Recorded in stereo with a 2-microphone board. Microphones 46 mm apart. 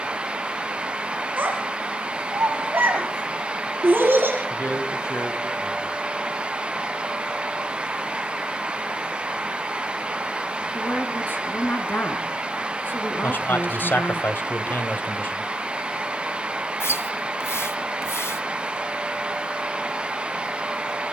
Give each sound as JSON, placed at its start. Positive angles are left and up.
{"t": 1.4, "sound": "a child speaking", "side_deg": -40, "distance_m": 3.5}
{"t": 4.5, "sound": "a man speaking", "side_deg": 65, "distance_m": 5.0}
{"t": 10.7, "sound": "a woman speaking", "side_deg": 45, "distance_m": 3.5}
{"t": 13.2, "sound": "a man speaking", "side_deg": 50, "distance_m": 1.9}
{"t": 16.8, "sound": "a splash", "side_deg": 70, "distance_m": 1.6}